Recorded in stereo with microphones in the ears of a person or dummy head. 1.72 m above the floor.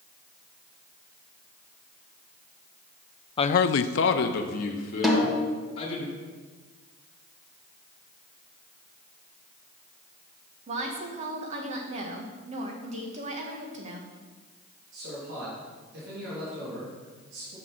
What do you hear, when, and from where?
3.4 s a man speaking: 30° left (ahead or behind), 0.5 m; by 6.0 s 40° left (ahead or behind), 2.5 m
5.0 s a snare drum: centre (ahead or behind), 1.9 m
10.7 s a woman speaking: 40° right (ahead or behind), 1.6 m
14.9 s a man speaking: 80° right, 3.5 m